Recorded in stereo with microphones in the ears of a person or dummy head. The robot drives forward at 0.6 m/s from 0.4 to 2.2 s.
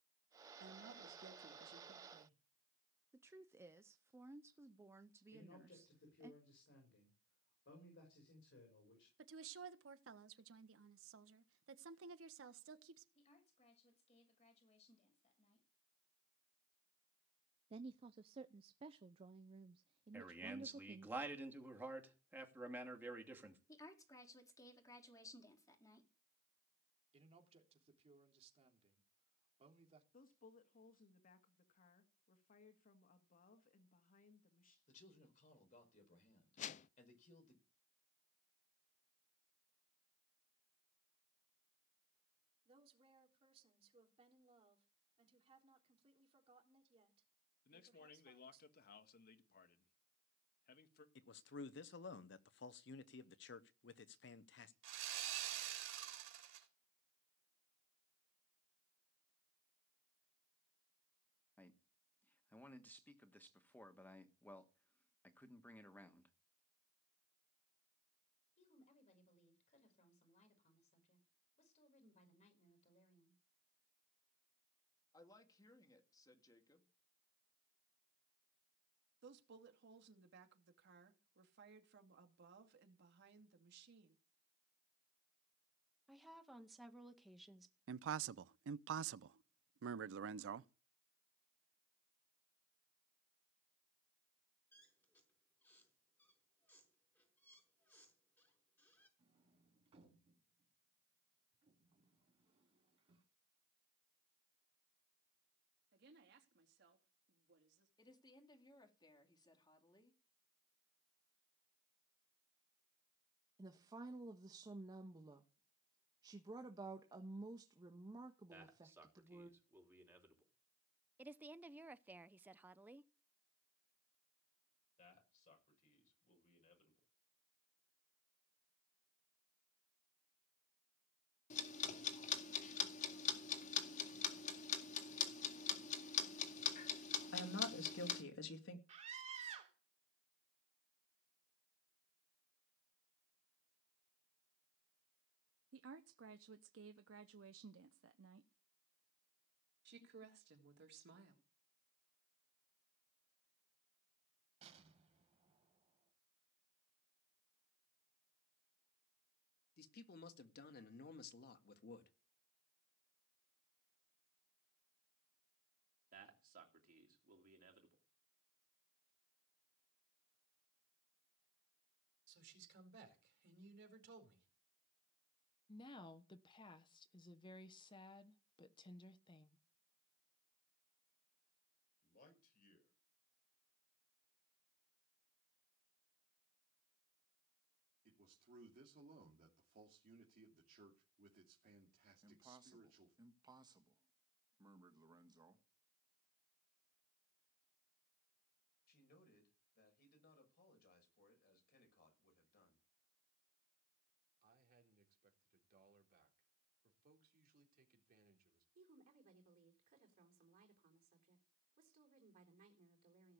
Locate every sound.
0.6 s a woman speaking: 65° right (ahead or behind), 2 m; by 2.4 s 45° right (ahead or behind), 3 m
3.1 s a woman speaking: 10° right (ahead or behind), 0.7 m
5.3 s a man speaking: 70° left (ahead or behind), 5.5 m
9.2 s a woman speaking: 85° right, 1.4 m
13.2 s a woman speaking: 35° left (ahead or behind), 7 m
17.7 s a woman speaking: 40° right (ahead or behind), 0.7 m
20.1 s a man speaking: 15° right (ahead or behind), 3 m
23.7 s a woman speaking: 20° left (ahead or behind), 4 m
27.1 s a man speaking: 40° right (ahead or behind), 3.5 m
30.1 s a woman speaking: 45° left (ahead or behind), 1.4 m
34.9 s a man speaking: 45° left (ahead or behind), 5 m
36.6 s a whoosh: 45° left (ahead or behind), 0.5 m
42.6 s a woman speaking: 40° right (ahead or behind), 3.5 m
47.6 s a man speaking: 55° left (ahead or behind), 1.7 m
51.1 s a man speaking: 65° left (ahead or behind), 0.9 m
54.8 s sawing: 80° right, 4 m
61.6 s a man speaking: 10° left (ahead or behind), 1.4 m
68.6 s a woman speaking: 40° left (ahead or behind), 5.5 m
75.1 s a woman speaking: 20° left (ahead or behind), 2.5 m
79.2 s a woman speaking: 75° right (ahead or behind), 2.5 m
86.1 s a woman speaking: 5° right (ahead or behind), 1.9 m
87.9 s a man speaking: 75° right (ahead or behind), 0.6 m
94.7 s a squeak: 10° left (ahead or behind), 5 m
99.2 s a sliding door: 30° right (ahead or behind), 2.5 m
105.9 s a woman speaking: 60° right (ahead or behind), 3.5 m
108.0 s a woman speaking: 25° left (ahead or behind), 3 m
113.6 s a woman speaking: 25° right (ahead or behind), 1.4 m
118.5 s a man speaking: 20° right (ahead or behind), 4.5 m
121.2 s a woman speaking: 15° right (ahead or behind), 0.7 m
125.0 s a man speaking: 45° left (ahead or behind), 8 m
131.5 s ticking: 45° left (ahead or behind), 2 m
137.3 s a woman speaking: 85° left, 2.5 m
138.9 s a scream: 35° right (ahead or behind), 3.5 m
145.7 s a woman speaking: 80° right, 0.9 m
149.8 s a woman speaking: 60° right (ahead or behind), 3.5 m
154.6 s an explosion: 45° right (ahead or behind), 4 m
159.8 s a man speaking: 55° left (ahead or behind), 1.8 m
166.1 s a man speaking: 50° right (ahead or behind), 3 m
172.3 s a man speaking: 75° right (ahead or behind), 5 m
175.7 s a woman speaking: 30° left (ahead or behind), 1.3 m
182.0 s a man speaking: 55° left (ahead or behind), 5 m
188.1 s a man speaking: 55° right (ahead or behind), 2.5 m
192.2 s a man speaking: 25° right (ahead or behind), 1.6 m
198.9 s a man speaking: 60° left (ahead or behind), 6.5 m
204.4 s a man speaking: 60° right (ahead or behind), 4 m
208.8 s a woman speaking: 45° right (ahead or behind), 4 m